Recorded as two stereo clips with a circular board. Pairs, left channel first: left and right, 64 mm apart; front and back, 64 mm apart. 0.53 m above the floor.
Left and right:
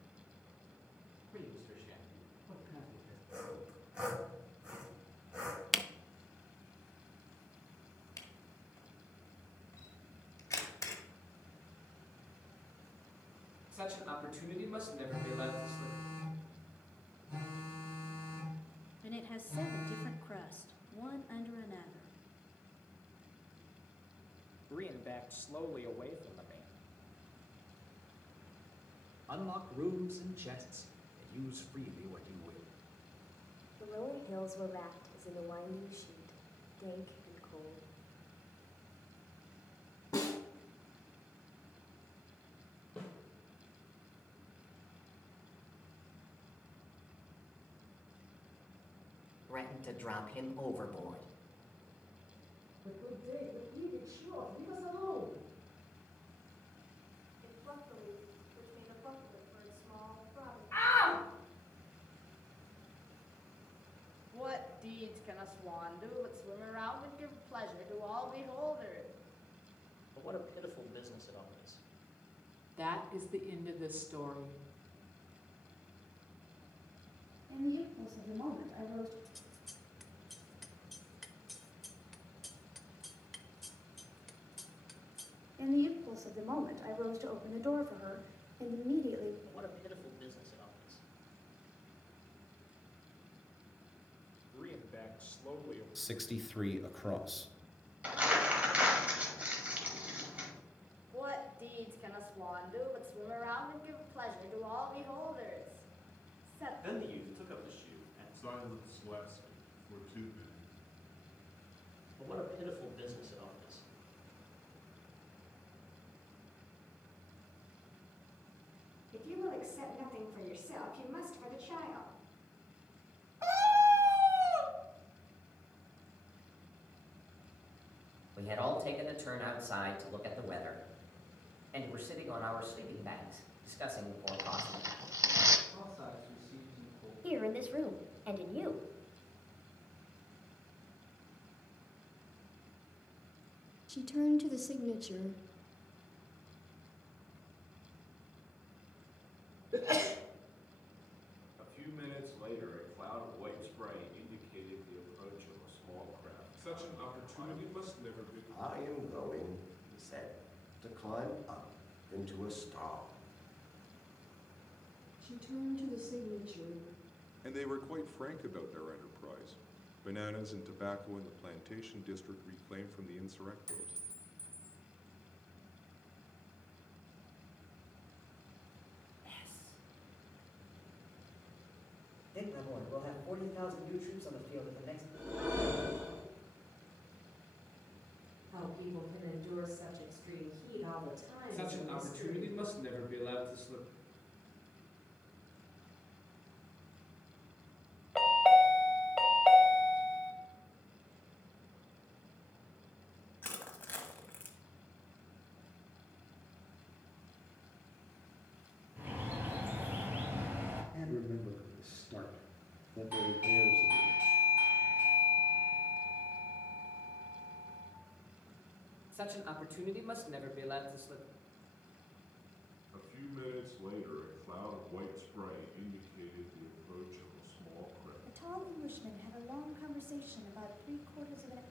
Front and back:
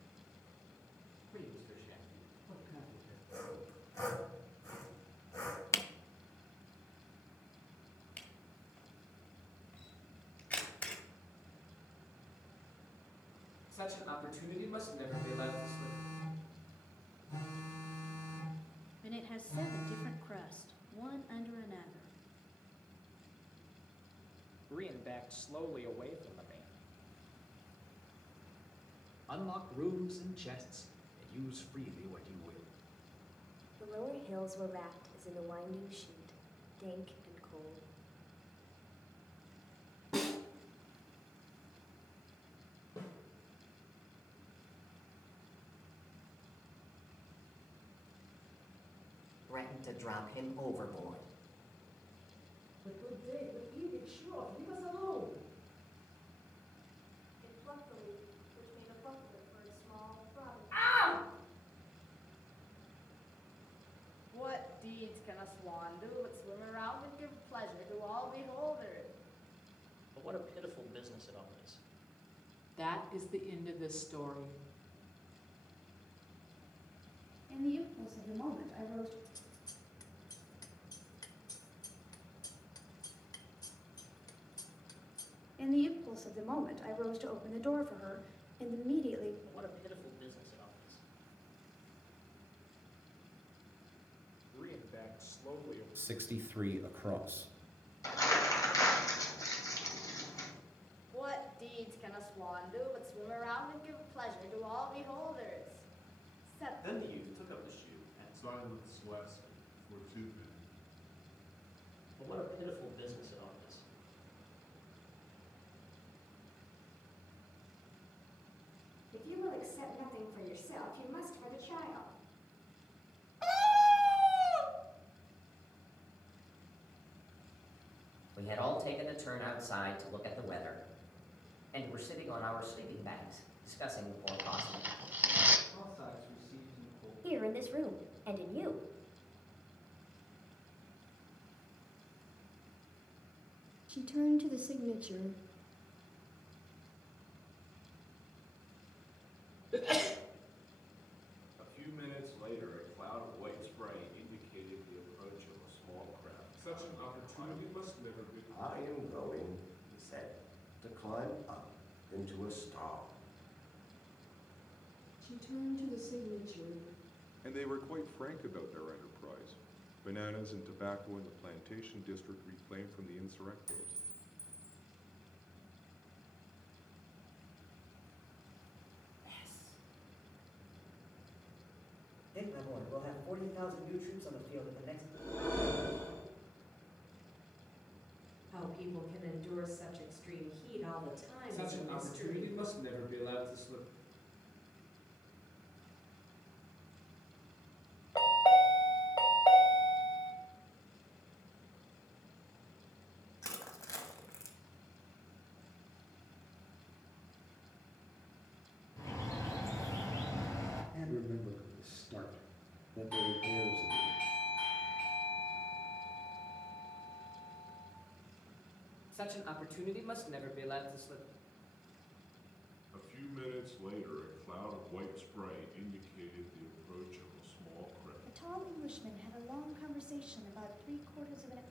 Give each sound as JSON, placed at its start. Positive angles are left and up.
{"t": 1.3, "sound": "a man speaking", "azimuth_deg": -20, "distance_m": 4.0}
{"t": 3.3, "sound": "sawing", "azimuth_deg": -20, "distance_m": 3.5}
{"t": 5.7, "sound": "a camera shutter", "azimuth_deg": 0, "distance_m": 0.5}
{"t": 8.2, "sound": "a camera shutter", "azimuth_deg": 65, "distance_m": 1.9}
{"t": 13.7, "sound": "a man speaking", "azimuth_deg": -20, "distance_m": 4.0}
{"t": 15.1, "sound": "a phone buzzing", "azimuth_deg": -15, "distance_m": 5.5}
{"t": 19.0, "sound": "a woman speaking", "azimuth_deg": 55, "distance_m": 0.9}
{"t": 24.7, "sound": "a man speaking", "azimuth_deg": 60, "distance_m": 0.8}
{"t": 29.3, "sound": "a man speaking", "azimuth_deg": -75, "distance_m": 1.2}
{"t": 33.8, "sound": "a woman speaking", "azimuth_deg": 95, "distance_m": 1.3}
{"t": 40.1, "sound": "a snare drum", "azimuth_deg": 85, "distance_m": 1.8}
{"t": 43.0, "sound": "a snare drum", "azimuth_deg": 15, "distance_m": 4.0}
{"t": 49.5, "sound": "a man speaking", "azimuth_deg": 30, "distance_m": 1.4}
{"t": 52.8, "sound": "a woman speaking", "azimuth_deg": -100, "distance_m": 1.8}
{"t": 57.4, "sound": "a woman speaking", "azimuth_deg": -35, "distance_m": 5.0}
{"t": 60.7, "sound": "a shout", "azimuth_deg": 35, "distance_m": 2.0}
{"t": 64.3, "sound": "a woman speaking", "azimuth_deg": -30, "distance_m": 1.4}
{"t": 70.2, "sound": "a man speaking", "azimuth_deg": 100, "distance_m": 1.3}
{"t": 72.8, "sound": "a woman speaking", "azimuth_deg": -65, "distance_m": 1.1}
{"t": 77.5, "sound": "a woman speaking", "azimuth_deg": -95, "distance_m": 3.0}
{"t": 79.2, "sound": "scissors", "azimuth_deg": 0, "distance_m": 0.8}
{"t": 85.6, "sound": "a woman speaking", "azimuth_deg": -80, "distance_m": 1.5}
{"t": 89.5, "sound": "a man speaking", "azimuth_deg": 40, "distance_m": 1.6}
{"t": 94.5, "sound": "a man speaking", "azimuth_deg": 25, "distance_m": 1.4}
{"t": 96.0, "sound": "a man speaking", "azimuth_deg": -175, "distance_m": 0.8}
{"t": 98.0, "sound": "crumpling", "azimuth_deg": -25, "distance_m": 2.5}
{"t": 101.1, "sound": "a woman speaking", "azimuth_deg": -80, "distance_m": 1.4}
{"t": 106.8, "sound": "a man speaking", "azimuth_deg": -20, "distance_m": 3.5}
{"t": 108.3, "sound": "a man speaking", "azimuth_deg": 30, "distance_m": 3.5}
{"t": 112.2, "sound": "a man speaking", "azimuth_deg": -20, "distance_m": 4.5}
{"t": 119.1, "sound": "a woman speaking", "azimuth_deg": -15, "distance_m": 4.5}
{"t": 123.4, "sound": "a scream", "azimuth_deg": -95, "distance_m": 1.8}
{"t": 128.4, "sound": "a man speaking", "azimuth_deg": -40, "distance_m": 2.5}
{"t": 134.3, "sound": "tearing paper", "azimuth_deg": -120, "distance_m": 0.8}
{"t": 135.7, "sound": "a man speaking", "azimuth_deg": -35, "distance_m": 4.0}
{"t": 137.2, "sound": "a woman speaking", "azimuth_deg": -145, "distance_m": 0.8}
{"t": 143.9, "sound": "a woman speaking", "azimuth_deg": 180, "distance_m": 0.7}
{"t": 149.7, "sound": "a sneeze", "azimuth_deg": -95, "distance_m": 1.2}
{"t": 151.6, "sound": "a man speaking", "azimuth_deg": -35, "distance_m": 4.0}
{"t": 156.6, "sound": "a man speaking", "azimuth_deg": 0, "distance_m": 5.0}
{"t": 158.5, "sound": "a man speaking", "azimuth_deg": 5, "distance_m": 1.5}
{"t": 165.2, "sound": "a woman speaking", "azimuth_deg": -20, "distance_m": 4.0}
{"t": 167.4, "sound": "a man speaking", "azimuth_deg": -10, "distance_m": 0.7}
{"t": 173.7, "sound": "a clink", "azimuth_deg": 10, "distance_m": 1.4}
{"t": 179.2, "sound": "whispering", "azimuth_deg": 30, "distance_m": 2.5}
{"t": 182.3, "sound": "a man speaking", "azimuth_deg": 35, "distance_m": 2.5}
{"t": 185.1, "sound": "a whoosh", "azimuth_deg": -20, "distance_m": 5.5}
{"t": 188.5, "sound": "a woman speaking", "azimuth_deg": -90, "distance_m": 3.5}
{"t": 191.5, "sound": "a man speaking", "azimuth_deg": 25, "distance_m": 4.5}
{"t": 198.2, "sound": "a chime", "azimuth_deg": 5, "distance_m": 1.1}
{"t": 203.4, "sound": "crushing", "azimuth_deg": 30, "distance_m": 1.2}
{"t": 209.0, "sound": "a bird", "azimuth_deg": -35, "distance_m": 1.6}
{"t": 210.9, "sound": "a man speaking", "azimuth_deg": 45, "distance_m": 1.2}
{"t": 213.1, "sound": "a doorbell", "azimuth_deg": -55, "distance_m": 2.0}
{"t": 219.1, "sound": "a man speaking", "azimuth_deg": -55, "distance_m": 1.6}
{"t": 222.9, "sound": "a man speaking", "azimuth_deg": -90, "distance_m": 3.0}
{"t": 228.2, "sound": "a woman speaking", "azimuth_deg": -115, "distance_m": 1.2}